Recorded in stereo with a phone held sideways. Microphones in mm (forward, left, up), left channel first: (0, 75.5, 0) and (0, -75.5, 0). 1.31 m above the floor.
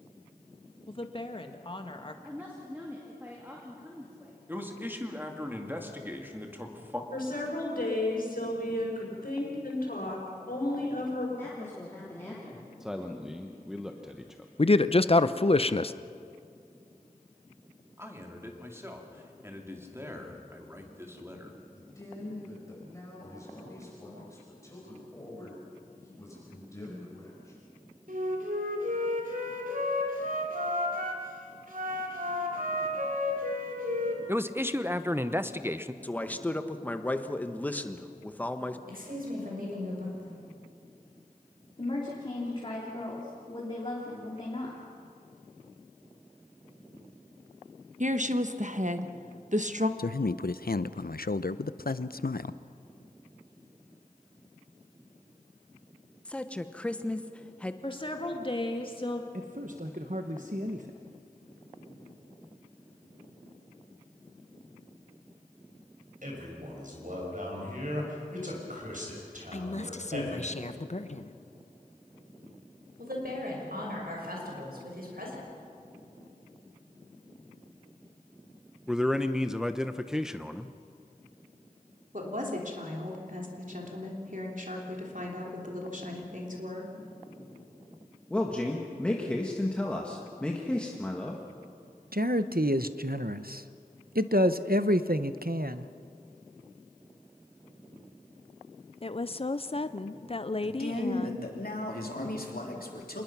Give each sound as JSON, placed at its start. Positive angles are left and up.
{"t": 0.9, "sound": "a woman speaking", "side_deg": 35, "distance_m": 1.8}
{"t": 2.2, "sound": "a woman speaking", "side_deg": -15, "distance_m": 3.0}
{"t": 4.5, "sound": "a man speaking", "side_deg": -15, "distance_m": 2.0}
{"t": 7.1, "sound": "a woman speaking", "side_deg": 75, "distance_m": 5.0}
{"t": 11.4, "sound": "a woman speaking", "side_deg": 15, "distance_m": 3.5}
{"t": 12.8, "sound": "a man speaking", "side_deg": -5, "distance_m": 1.0}
{"t": 14.6, "sound": "a man speaking", "side_deg": 40, "distance_m": 0.6}
{"t": 18.0, "sound": "a man speaking", "side_deg": -15, "distance_m": 2.5}
{"t": 21.8, "sound": "a man speaking", "side_deg": 20, "distance_m": 5.5}
{"t": 28.1, "sound": "a flute", "side_deg": -65, "distance_m": 2.5}
{"t": 34.3, "sound": "a man speaking", "side_deg": -15, "distance_m": 0.8}
{"t": 36.0, "sound": "a man speaking", "side_deg": 10, "distance_m": 1.1}
{"t": 38.9, "sound": "a woman speaking", "side_deg": -70, "distance_m": 7.5}
{"t": 41.8, "sound": "a woman speaking", "side_deg": 35, "distance_m": 3.0}
{"t": 48.0, "sound": "a woman speaking", "side_deg": -55, "distance_m": 1.1}
{"t": 50.0, "sound": "a man speaking", "side_deg": 80, "distance_m": 0.6}
{"t": 56.2, "sound": "a woman speaking", "side_deg": 10, "distance_m": 1.1}
{"t": 57.8, "sound": "a woman speaking", "side_deg": 35, "distance_m": 2.0}
{"t": 59.3, "sound": "a man speaking", "side_deg": -60, "distance_m": 0.9}
{"t": 66.2, "sound": "a man speaking", "side_deg": -60, "distance_m": 6.0}
{"t": 69.5, "sound": "a woman speaking", "side_deg": 50, "distance_m": 1.1}
{"t": 73.0, "sound": "a woman speaking", "side_deg": -90, "distance_m": 6.0}
{"t": 78.9, "sound": "a man speaking", "side_deg": -5, "distance_m": 0.7}
{"t": 82.1, "sound": "a woman speaking", "side_deg": -60, "distance_m": 3.5}
{"t": 88.3, "sound": "a man speaking", "side_deg": 5, "distance_m": 1.5}
{"t": 92.1, "sound": "a man speaking", "side_deg": -80, "distance_m": 0.8}
{"t": 99.0, "sound": "a woman speaking", "side_deg": 40, "distance_m": 0.5}
{"t": 100.6, "sound": "a man speaking", "side_deg": 85, "distance_m": 3.5}